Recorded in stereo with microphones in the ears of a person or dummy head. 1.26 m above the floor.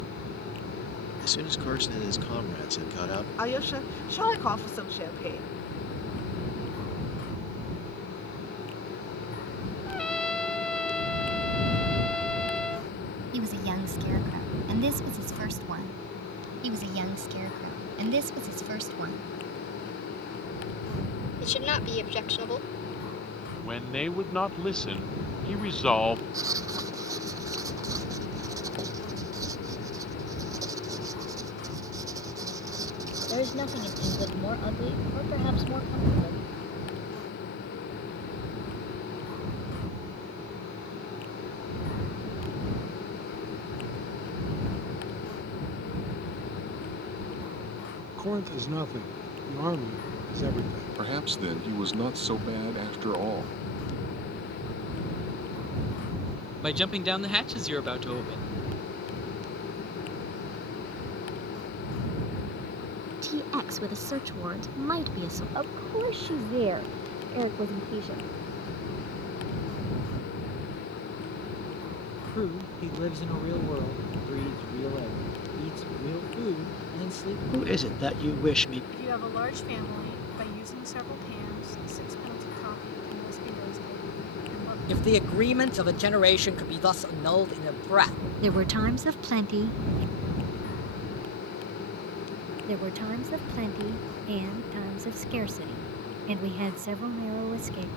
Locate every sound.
1.2 s a man speaking: 55° left (ahead or behind); by 3.3 s 25° left (ahead or behind)
3.4 s a woman speaking: 15° left (ahead or behind)
9.9 s a trumpet: 5° left (ahead or behind)
13.3 s a woman speaking: 65° right (ahead or behind)
16.6 s a woman speaking: 70° right (ahead or behind)
21.4 s a woman speaking: 45° left (ahead or behind)
23.6 s a man speaking: 5° left (ahead or behind)
26.3 s writing: 20° right (ahead or behind)
33.3 s a woman speaking: 30° left (ahead or behind)
48.2 s a man speaking: 15° right (ahead or behind)
51.0 s a man speaking: 30° right (ahead or behind)
56.6 s a man speaking: centre (ahead or behind)
63.2 s a woman speaking: 15° right (ahead or behind)
65.5 s a woman speaking: 30° right (ahead or behind)
72.3 s a man speaking: 35° left (ahead or behind)
77.5 s a man speaking: 5° left (ahead or behind)
78.9 s a woman speaking: 70° left (ahead or behind)
84.9 s a man speaking: 80° left
88.4 s a woman speaking: 70° right (ahead or behind)
92.7 s a woman speaking: 45° right (ahead or behind)